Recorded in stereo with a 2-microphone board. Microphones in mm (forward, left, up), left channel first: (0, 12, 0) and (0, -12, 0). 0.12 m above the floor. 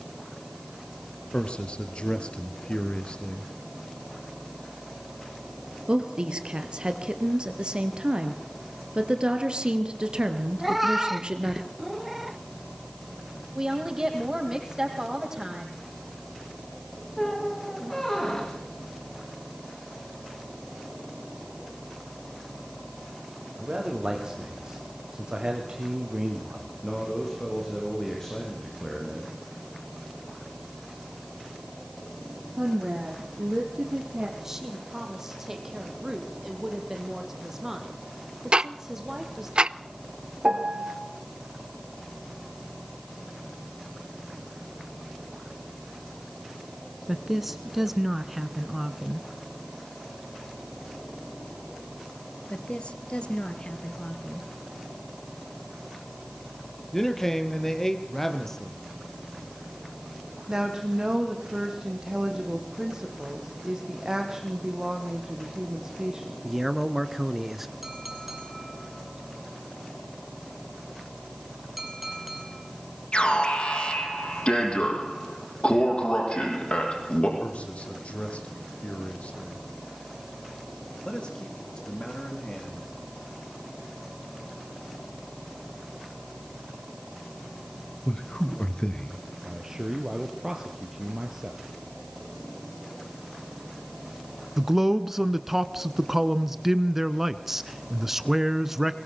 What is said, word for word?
Ursus addressed him furiously. Both these cats had kittens at the same time, but the daughter seemed determined that nursing should not... We only get more mixed up all the time. I rather like snakes, since I had a tame green one. No, those fellows had all the excitement, declared Ned. Conrad lifted his head. She had promised to take care of Ruth, it would have been more to his mind. But since his wife was... But this does not happen often. But this does not happen often. Dinner came and they ate ravenously. Now to know the first intelligible principles is the action belonging to the human species. Guillermo Marconi is... Danger! Core corruption at one. Ursus addressed him furiously. Let us keep to the matter in hand. But who are they? I assure you I will prosecute you myself. The globes on the tops of the columns dimmed their lights, and the squares wrecked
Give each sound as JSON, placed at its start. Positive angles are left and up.
{"t": 1.3, "sound": "a man speaking", "side_deg": 50, "distance_m": 2.5}
{"t": 5.9, "sound": "a woman speaking", "side_deg": -45, "distance_m": 2.5}
{"t": 10.6, "sound": "a cat meowing", "side_deg": -5, "distance_m": 0.5}
{"t": 13.6, "sound": "a woman speaking", "side_deg": -30, "distance_m": 6.0}
{"t": 17.2, "sound": "a squeak", "side_deg": 20, "distance_m": 7.5}
{"t": 23.6, "sound": "a man speaking", "side_deg": -35, "distance_m": 7.5}
{"t": 26.8, "sound": "a man speaking", "side_deg": 15, "distance_m": 7.5}
{"t": 32.6, "sound": "a woman speaking", "side_deg": -50, "distance_m": 4.5}
{"t": 34.4, "sound": "a woman speaking", "side_deg": -20, "distance_m": 4.0}
{"t": 38.5, "sound": "ticking", "side_deg": -50, "distance_m": 0.5}
{"t": 40.4, "sound": "a piano", "side_deg": -60, "distance_m": 2.5}
{"t": 47.1, "sound": "a woman speaking", "side_deg": -10, "distance_m": 1.1}
{"t": 52.5, "sound": "a woman speaking", "side_deg": 60, "distance_m": 2.5}
{"t": 56.9, "sound": "a man speaking", "side_deg": 15, "distance_m": 3.0}
{"t": 60.5, "sound": "a woman speaking", "side_deg": -30, "distance_m": 5.5}
{"t": 66.4, "sound": "a man speaking", "side_deg": -15, "distance_m": 1.5}
{"t": 67.8, "sound": "a clink", "side_deg": -10, "distance_m": 3.0}
{"t": 73.1, "sound": "an alarm", "side_deg": 50, "distance_m": 6.0}
{"t": 77.4, "sound": "a man speaking", "side_deg": 75, "distance_m": 5.0}
{"t": 81.0, "sound": "a man speaking", "side_deg": 50, "distance_m": 6.0}
{"t": 88.0, "sound": "a man speaking", "side_deg": 45, "distance_m": 2.5}
{"t": 89.5, "sound": "a man speaking", "side_deg": -25, "distance_m": 2.0}
{"t": 94.6, "sound": "a man speaking", "side_deg": -15, "distance_m": 1.1}